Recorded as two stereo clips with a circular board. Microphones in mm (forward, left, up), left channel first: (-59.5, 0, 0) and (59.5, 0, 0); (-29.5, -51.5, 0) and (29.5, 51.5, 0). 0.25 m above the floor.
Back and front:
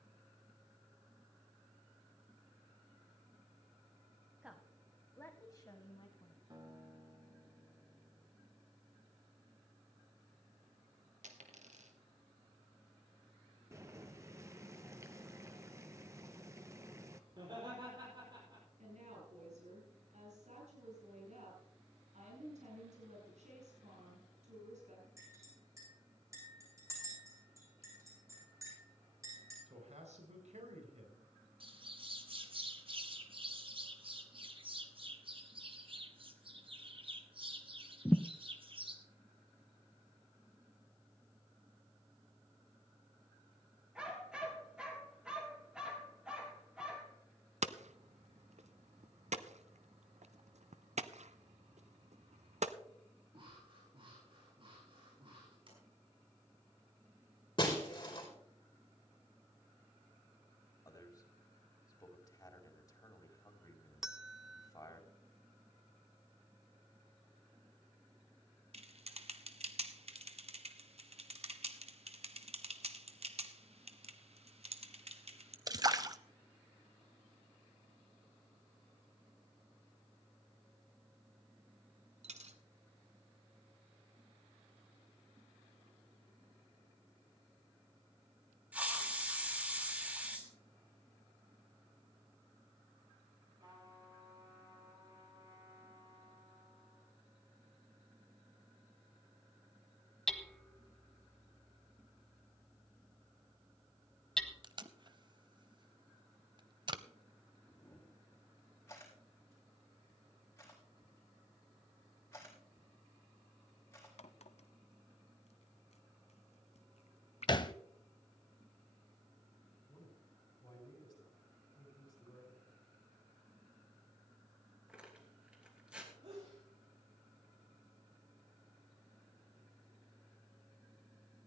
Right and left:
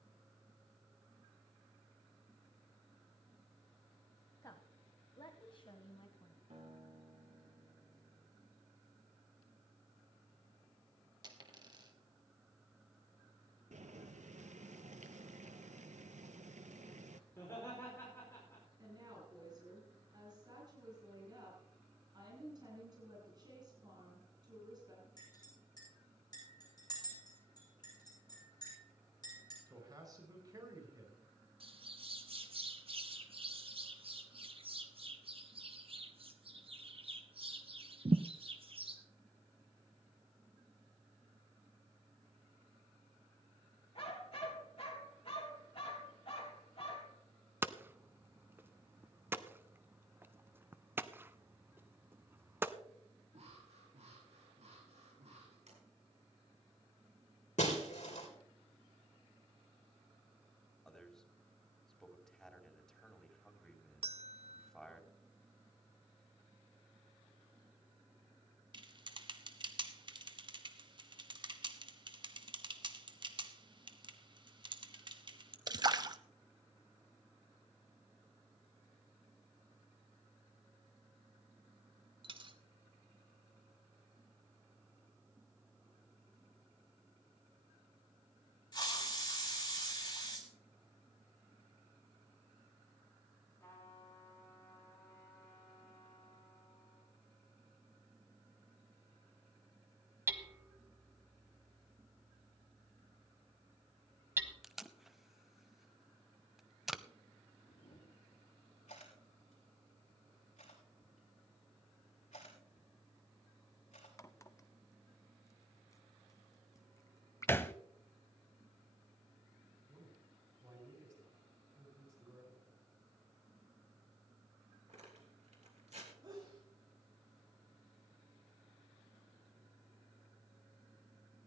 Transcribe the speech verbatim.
Come, let me show you my plan. And now, Blazer, as Satchel is laid out, I am intending to let the chase farm to a respect. Tohasabu carried him. Others spoke of tattered and eternally hungry men who fired. Why leave it? Who needs the grain?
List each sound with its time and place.
4.4 s a woman speaking: 75° right, 1.2 m; by 6.4 s 155° right, 1.6 m
6.5 s a guitar: 55° left, 2.5 m
11.2 s a dropped coin: 5° left, 1.8 m
13.7 s boiling: 65° left, 0.8 m
17.3 s laughter: 50° right, 5.5 m
18.8 s a woman speaking: 5° left, 8.5 m
25.2 s a clink: 65° right, 9.5 m
29.7 s a man speaking: 5° left, 5 m
31.6 s a bird: 30° left, 1.3 m
38.0 s a thud: 100° left, 0.7 m
44.0 s a dog barking: 80° right, 3 m
47.6 s hammering: 10° right, 0.6 m
53.3 s breathing: 40° left, 5 m
55.7 s a sliding door: 40° left, 7 m
57.6 s breaking glass: 130° right, 4 m
60.9 s a man speaking: 160° left, 1.8 m
64.0 s a bell: 85° left, 0.5 m
68.7 s typing on a keyboard: 15° left, 1.1 m
75.7 s a splash: 35° left, 0.7 m
82.2 s a dropped coin: 15° left, 1.0 m
88.7 s a hiss: 75° right, 3 m
93.6 s a trumpet: 55° right, 4.5 m
100.3 s hammering: 100° left, 1.2 m
104.6 s tape being pulled: 25° right, 0.7 m
107.7 s a camera shutter: 110° right, 4.5 m
114.2 s a crack: straight behind, 0.8 m
117.5 s a thud: straight behind, 0.6 m
119.9 s a man speaking: 120° left, 8 m
124.9 s tearing paper: 80° left, 3 m
126.2 s a sneeze: 15° left, 2.5 m